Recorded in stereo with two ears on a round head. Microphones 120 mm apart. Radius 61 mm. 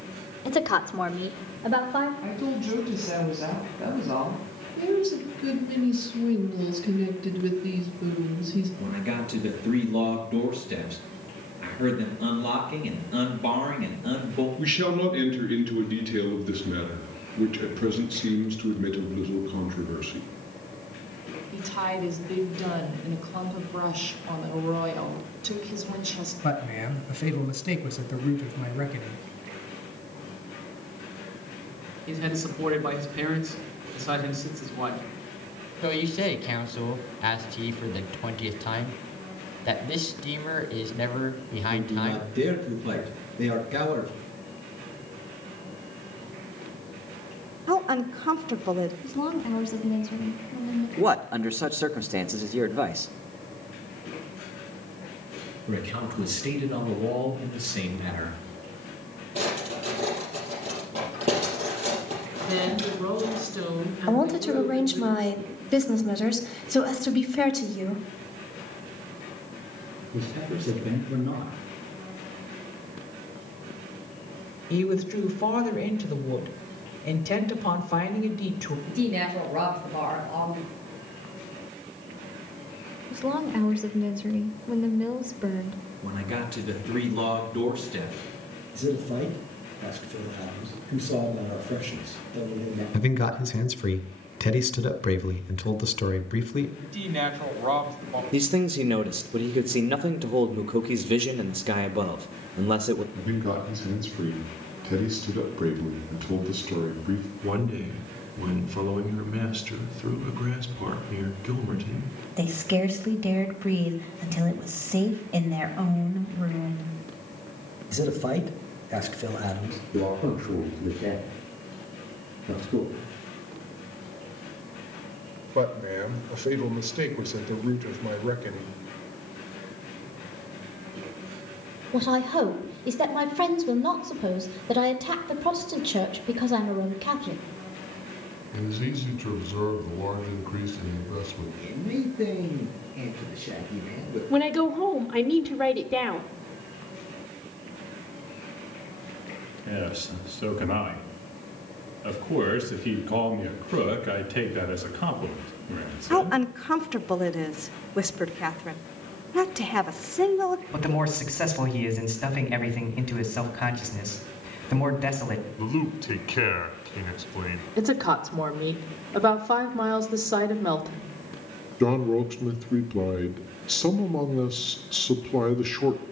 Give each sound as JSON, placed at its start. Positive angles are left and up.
{"t": 0.5, "sound": "a woman speaking", "side_deg": 40, "distance_m": 1.2}
{"t": 2.2, "sound": "a woman speaking", "side_deg": -30, "distance_m": 3.5}
{"t": 4.8, "sound": "a woman speaking", "side_deg": -65, "distance_m": 5.0}
{"t": 8.8, "sound": "a man speaking", "side_deg": -60, "distance_m": 6.5}
{"t": 14.6, "sound": "a man speaking", "side_deg": -65, "distance_m": 5.5}
{"t": 21.5, "sound": "a woman speaking", "side_deg": -60, "distance_m": 3.5}
{"t": 26.4, "sound": "a man speaking", "side_deg": 45, "distance_m": 2.0}
{"t": 32.1, "sound": "a man speaking", "side_deg": -55, "distance_m": 4.0}
{"t": 35.8, "sound": "a man speaking", "side_deg": 35, "distance_m": 1.6}
{"t": 41.7, "sound": "a man speaking", "side_deg": -45, "distance_m": 4.5}
{"t": 47.7, "sound": "a woman speaking", "side_deg": -30, "distance_m": 0.9}
{"t": 49.0, "sound": "a woman speaking", "side_deg": 35, "distance_m": 1.3}
{"t": 51.0, "sound": "a man speaking", "side_deg": -15, "distance_m": 0.7}
{"t": 55.7, "sound": "a man speaking", "side_deg": -40, "distance_m": 5.5}
{"t": 59.4, "sound": "a drawer", "side_deg": -50, "distance_m": 5.0}
{"t": 62.4, "sound": "a woman speaking", "side_deg": -20, "distance_m": 5.0}
{"t": 64.1, "sound": "a woman speaking", "side_deg": 0, "distance_m": 2.5}
{"t": 70.1, "sound": "a man speaking", "side_deg": -70, "distance_m": 4.0}
{"t": 74.7, "sound": "a woman speaking", "side_deg": 25, "distance_m": 2.0}
{"t": 78.9, "sound": "a woman speaking", "side_deg": -60, "distance_m": 8.0}
{"t": 83.1, "sound": "a woman speaking", "side_deg": -10, "distance_m": 1.2}
{"t": 86.0, "sound": "a man speaking", "side_deg": -40, "distance_m": 4.5}
{"t": 88.8, "sound": "a man speaking", "side_deg": -50, "distance_m": 5.5}
{"t": 92.9, "sound": "a man speaking", "side_deg": 45, "distance_m": 1.7}
{"t": 96.8, "sound": "a woman speaking", "side_deg": -55, "distance_m": 2.0}
{"t": 98.3, "sound": "a man speaking", "side_deg": -40, "distance_m": 1.0}
{"t": 103.2, "sound": "a man speaking", "side_deg": -35, "distance_m": 4.0}
{"t": 107.4, "sound": "a man speaking", "side_deg": -65, "distance_m": 4.5}
{"t": 112.4, "sound": "a woman speaking", "side_deg": -15, "distance_m": 2.5}
{"t": 117.9, "sound": "a man speaking", "side_deg": -20, "distance_m": 2.5}
{"t": 119.9, "sound": "a man speaking", "side_deg": -70, "distance_m": 5.5}
{"t": 125.5, "sound": "a man speaking", "side_deg": -55, "distance_m": 1.8}
{"t": 131.9, "sound": "a woman speaking", "side_deg": -35, "distance_m": 2.0}
{"t": 138.5, "sound": "a man speaking", "side_deg": 25, "distance_m": 3.0}
{"t": 141.6, "sound": "a man speaking", "side_deg": -60, "distance_m": 5.0}
{"t": 144.3, "sound": "a woman speaking", "side_deg": 0, "distance_m": 0.9}
{"t": 149.7, "sound": "a man speaking", "side_deg": -55, "distance_m": 3.0}
{"t": 156.1, "sound": "a woman speaking", "side_deg": -5, "distance_m": 0.8}
{"t": 160.7, "sound": "a man speaking", "side_deg": 10, "distance_m": 3.5}
{"t": 165.6, "sound": "a man speaking", "side_deg": 40, "distance_m": 1.5}
{"t": 167.8, "sound": "a woman speaking", "side_deg": -30, "distance_m": 1.3}
{"t": 171.8, "sound": "a man speaking", "side_deg": 5, "distance_m": 0.9}